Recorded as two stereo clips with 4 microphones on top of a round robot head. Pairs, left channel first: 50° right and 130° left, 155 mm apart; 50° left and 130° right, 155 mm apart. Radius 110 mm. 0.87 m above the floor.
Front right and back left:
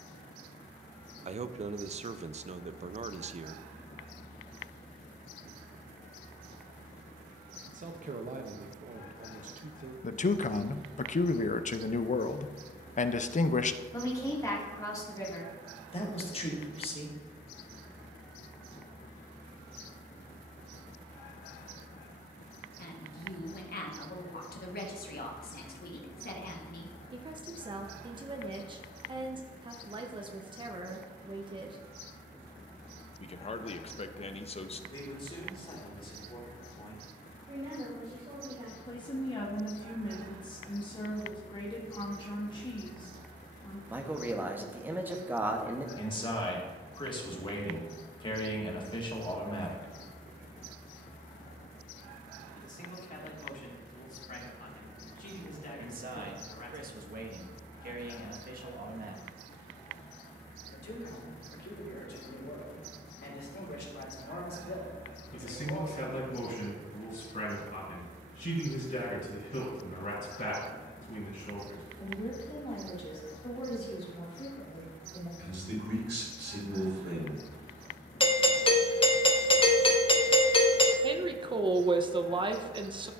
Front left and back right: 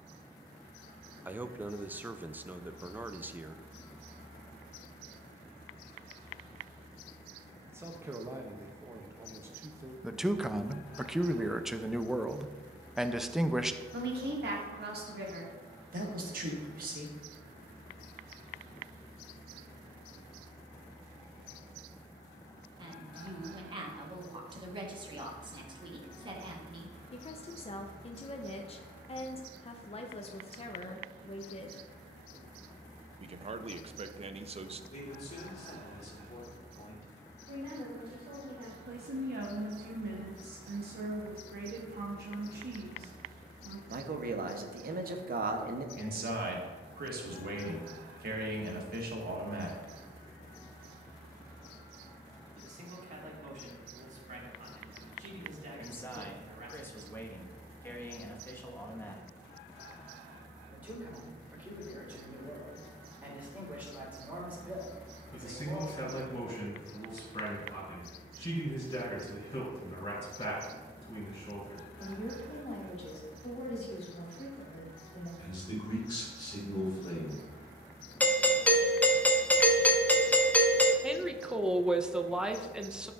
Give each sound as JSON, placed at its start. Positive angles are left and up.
{"t": 1.2, "sound": "a man speaking", "azimuth_deg": 155, "distance_m": 0.5}
{"t": 7.7, "sound": "a man speaking", "azimuth_deg": 160, "distance_m": 0.7}
{"t": 10.0, "sound": "a man speaking", "azimuth_deg": -45, "distance_m": 0.5}
{"t": 13.9, "sound": "a woman speaking", "azimuth_deg": -120, "distance_m": 2.0}
{"t": 15.9, "sound": "a man speaking", "azimuth_deg": -105, "distance_m": 1.7}
{"t": 22.8, "sound": "a woman speaking", "azimuth_deg": -70, "distance_m": 1.4}
{"t": 27.1, "sound": "a woman speaking", "azimuth_deg": 85, "distance_m": 0.7}
{"t": 33.2, "sound": "a man speaking", "azimuth_deg": -90, "distance_m": 0.6}
{"t": 34.9, "sound": "a man speaking", "azimuth_deg": 5, "distance_m": 2.5}
{"t": 37.5, "sound": "a woman speaking", "azimuth_deg": 180, "distance_m": 3.5}
{"t": 38.9, "sound": "a woman speaking", "azimuth_deg": -110, "distance_m": 1.1}
{"t": 43.9, "sound": "a man speaking", "azimuth_deg": -155, "distance_m": 1.0}
{"t": 46.0, "sound": "a man speaking", "azimuth_deg": -110, "distance_m": 1.7}
{"t": 52.5, "sound": "a man speaking", "azimuth_deg": -90, "distance_m": 2.0}
{"t": 55.8, "sound": "a man speaking", "azimuth_deg": 125, "distance_m": 1.5}
{"t": 60.7, "sound": "a man speaking", "azimuth_deg": -50, "distance_m": 3.5}
{"t": 65.3, "sound": "a man speaking", "azimuth_deg": -5, "distance_m": 3.5}
{"t": 72.0, "sound": "a woman speaking", "azimuth_deg": 0, "distance_m": 2.5}
{"t": 75.4, "sound": "a man speaking", "azimuth_deg": 115, "distance_m": 3.5}
{"t": 78.2, "sound": "a doorbell", "azimuth_deg": -25, "distance_m": 0.9}
{"t": 81.0, "sound": "a woman speaking", "azimuth_deg": 150, "distance_m": 0.8}